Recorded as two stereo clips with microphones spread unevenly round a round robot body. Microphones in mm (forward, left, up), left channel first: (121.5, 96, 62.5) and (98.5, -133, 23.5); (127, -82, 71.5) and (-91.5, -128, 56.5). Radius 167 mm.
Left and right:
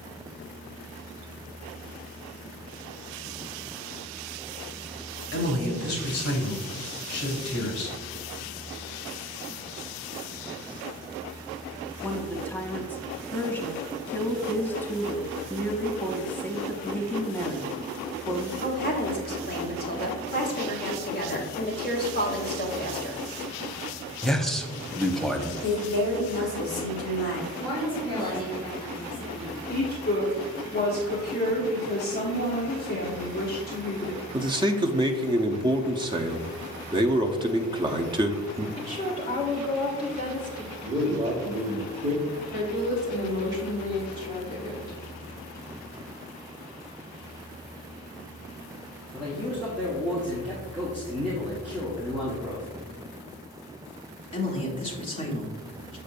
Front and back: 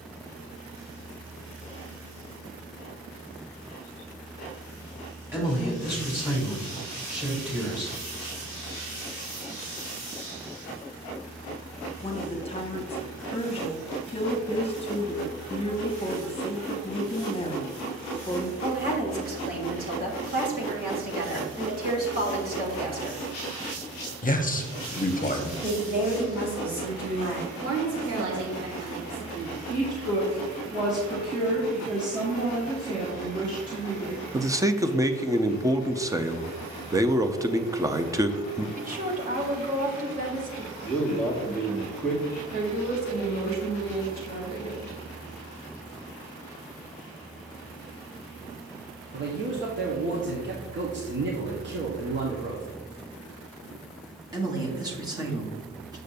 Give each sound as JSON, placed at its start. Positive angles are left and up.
{"t": 5.3, "sound": "a man speaking", "azimuth_deg": 110, "distance_m": 2.5}
{"t": 12.0, "sound": "a woman speaking", "azimuth_deg": -10, "distance_m": 1.2}
{"t": 18.6, "sound": "a woman speaking", "azimuth_deg": 145, "distance_m": 1.8}
{"t": 24.2, "sound": "a man speaking", "azimuth_deg": -15, "distance_m": 0.9}
{"t": 25.6, "sound": "a woman speaking", "azimuth_deg": 125, "distance_m": 2.5}
{"t": 27.6, "sound": "a woman speaking", "azimuth_deg": -170, "distance_m": 1.7}
{"t": 29.7, "sound": "a woman speaking", "azimuth_deg": 130, "distance_m": 1.2}
{"t": 34.3, "sound": "a man speaking", "azimuth_deg": -115, "distance_m": 0.7}
{"t": 38.8, "sound": "a woman speaking", "azimuth_deg": 160, "distance_m": 1.4}
{"t": 40.8, "sound": "a man speaking", "azimuth_deg": -75, "distance_m": 1.3}
{"t": 42.5, "sound": "a woman speaking", "azimuth_deg": 165, "distance_m": 2.5}
{"t": 49.1, "sound": "a man speaking", "azimuth_deg": -175, "distance_m": 1.1}
{"t": 54.3, "sound": "a man speaking", "azimuth_deg": 145, "distance_m": 1.3}